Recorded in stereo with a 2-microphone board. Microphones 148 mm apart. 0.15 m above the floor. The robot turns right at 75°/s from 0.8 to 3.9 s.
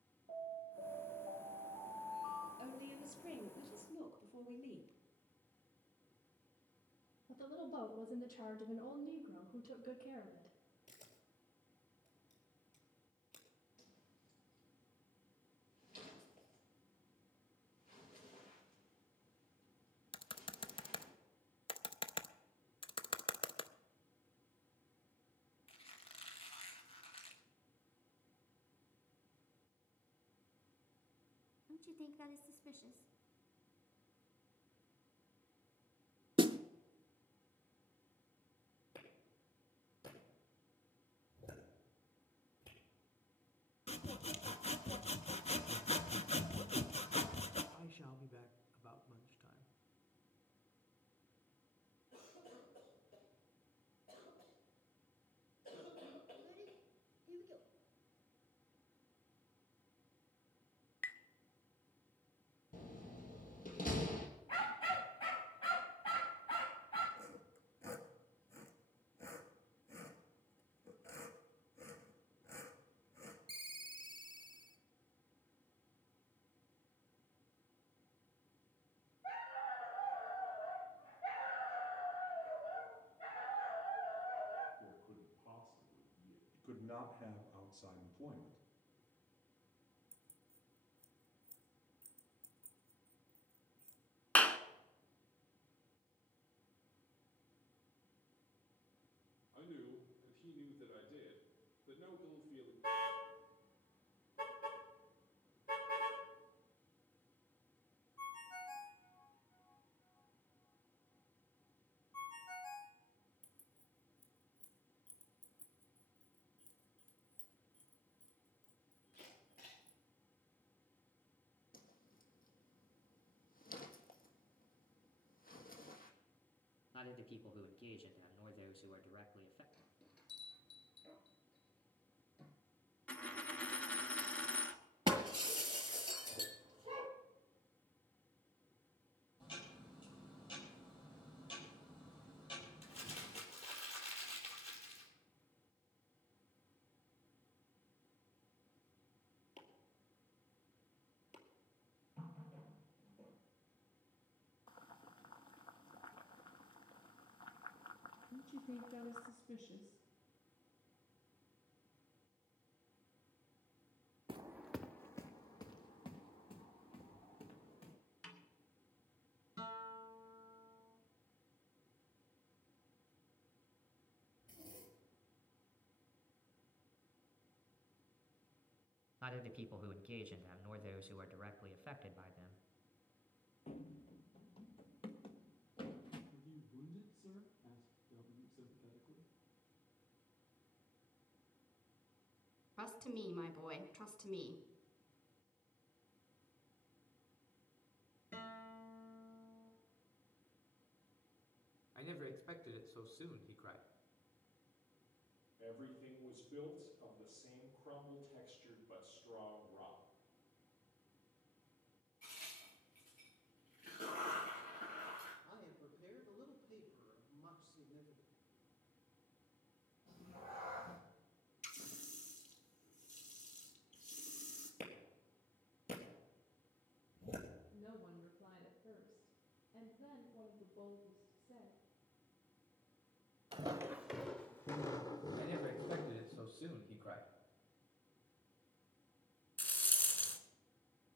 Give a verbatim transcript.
Only in the spring. Let us look before we leap. But the little boat was in the charge of an old Negro who took good care of it. Don't you think that is suspicious? I shall be back about lunchtime. Ready? Here we go. Could not have outside employment. I knew, and he knew that I did, that no ill feeling. Neither the people who engage in them, nor those who are directly affected. Don't you think that is suspicious? Neither the people who engage in them, nor those who are directly affected by them. Are you wounded, sir? Asked W sympathetically. Trust to me, my boy. Trust to me. I never expected it so soon, he cried. Everything was built of the same crumble-textured but strong rock. I have prepared a little paper of much significance. No one replied at first, and then one of the boldest said, I never expected it so soon, he cried.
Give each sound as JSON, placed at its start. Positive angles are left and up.
{"t": 0.3, "sound": "an alarm", "azimuth_deg": -105, "distance_m": 7.5}
{"t": 2.6, "sound": "a woman speaking", "azimuth_deg": -45, "distance_m": 3.0}
{"t": 7.3, "sound": "a woman speaking", "side_deg": 75, "distance_m": 4.5}
{"t": 10.9, "sound": "a camera shutter", "side_deg": 55, "distance_m": 3.5}
{"t": 13.8, "sound": "a whoosh", "side_deg": 55, "distance_m": 8.5}
{"t": 20.1, "sound": "typing on a keyboard", "side_deg": 35, "distance_m": 0.5}
{"t": 25.7, "sound": "a squeak", "side_deg": 40, "distance_m": 1.4}
{"t": 31.7, "sound": "a woman speaking", "side_deg": 15, "distance_m": 1.4}
{"t": 36.4, "sound": "a snare drum", "side_deg": -35, "distance_m": 0.5}
{"t": 39.0, "sound": "a clap", "side_deg": 30, "distance_m": 5.0}
{"t": 43.9, "sound": "sawing", "side_deg": 45, "distance_m": 0.9}
{"t": 47.7, "sound": "a man speaking", "side_deg": 15, "distance_m": 1.1}
{"t": 52.1, "sound": "a cough", "side_deg": 80, "distance_m": 8.0}
{"t": 56.3, "sound": "a child speaking", "side_deg": -20, "distance_m": 1.7}
{"t": 61.0, "sound": "tapping", "side_deg": 15, "distance_m": 0.7}
{"t": 62.7, "sound": "a door slam", "side_deg": 70, "distance_m": 2.5}
{"t": 64.5, "sound": "a dog barking", "side_deg": 35, "distance_m": 6.0}
{"t": 67.2, "sound": "sawing", "side_deg": 20, "distance_m": 1.8}
{"t": 73.5, "sound": "a ringtone", "side_deg": -35, "distance_m": 1.5}
{"t": 79.2, "sound": "a dog barking", "side_deg": 45, "distance_m": 6.5}
{"t": 84.8, "sound": "a man speaking", "side_deg": 65, "distance_m": 4.0}
{"t": 86.5, "sound": "a man speaking", "side_deg": 25, "distance_m": 2.5}
{"t": 90.1, "sound": "keys jangling", "side_deg": 5, "distance_m": 1.6}
{"t": 94.3, "sound": "a clap", "side_deg": 10, "distance_m": 1.0}
{"t": 99.5, "sound": "a man speaking", "side_deg": 75, "distance_m": 7.5}
{"t": 102.8, "sound": "a car horn", "side_deg": 75, "distance_m": 8.5}
{"t": 108.2, "sound": "a ringtone", "side_deg": 25, "distance_m": 5.5}
{"t": 113.4, "sound": "keys jangling", "side_deg": 50, "distance_m": 2.0}
{"t": 119.1, "sound": "a camera shutter", "side_deg": 80, "distance_m": 9.5}
{"t": 121.7, "sound": "a whoosh", "side_deg": 75, "distance_m": 1.6}
{"t": 126.9, "sound": "a man speaking", "side_deg": 40, "distance_m": 1.7}
{"t": 129.7, "sound": "a bell", "side_deg": 10, "distance_m": 2.0}
{"t": 133.1, "sound": "a dropped coin", "side_deg": 10, "distance_m": 1.0}
{"t": 135.1, "sound": "breaking glass", "side_deg": -35, "distance_m": 1.7}
{"t": 139.4, "sound": "ticking", "side_deg": 35, "distance_m": 5.0}
{"t": 142.8, "sound": "crumpling", "side_deg": 45, "distance_m": 4.5}
{"t": 149.6, "sound": "chopping", "side_deg": 50, "distance_m": 2.5}
{"t": 152.2, "sound": "a running tap", "side_deg": 10, "distance_m": 2.5}
{"t": 154.7, "sound": "boiling", "side_deg": 35, "distance_m": 0.7}
{"t": 158.3, "sound": "a woman speaking", "side_deg": 55, "distance_m": 1.9}
{"t": 164.3, "sound": "footsteps", "side_deg": -35, "distance_m": 0.7}
{"t": 168.2, "sound": "a snare drum", "side_deg": 5, "distance_m": 2.0}
{"t": 169.6, "sound": "a guitar", "side_deg": -20, "distance_m": 1.4}
{"t": 174.4, "sound": "a zipper", "side_deg": 25, "distance_m": 3.0}
{"t": 179.2, "sound": "a man speaking", "side_deg": -10, "distance_m": 1.1}
{"t": 183.7, "sound": "running footsteps", "side_deg": 50, "distance_m": 0.7}
{"t": 186.3, "sound": "a man speaking", "side_deg": 50, "distance_m": 3.0}
{"t": 192.8, "sound": "a woman speaking", "side_deg": 5, "distance_m": 1.6}
{"t": 198.3, "sound": "a guitar", "side_deg": 15, "distance_m": 2.5}
{"t": 201.9, "sound": "a man speaking", "side_deg": 20, "distance_m": 1.7}
{"t": 205.6, "sound": "a man speaking", "side_deg": 80, "distance_m": 9.5}
{"t": 212.2, "sound": "a crack", "side_deg": 75, "distance_m": 8.0}
{"t": 215.4, "sound": "a man speaking", "side_deg": 65, "distance_m": 6.5}
{"t": 220.1, "sound": "a cat meowing", "side_deg": 75, "distance_m": 5.0}
{"t": 221.6, "sound": "a running tap", "side_deg": 55, "distance_m": 2.5}
{"t": 224.8, "sound": "a clap", "side_deg": 70, "distance_m": 3.5}
{"t": 227.7, "sound": "a woman speaking", "side_deg": 70, "distance_m": 5.0}
{"t": 233.5, "sound": "footsteps", "side_deg": -35, "distance_m": 0.6}
{"t": 235.4, "sound": "a man speaking", "side_deg": 60, "distance_m": 4.0}
{"t": 239.6, "sound": "a rattle", "side_deg": 10, "distance_m": 1.3}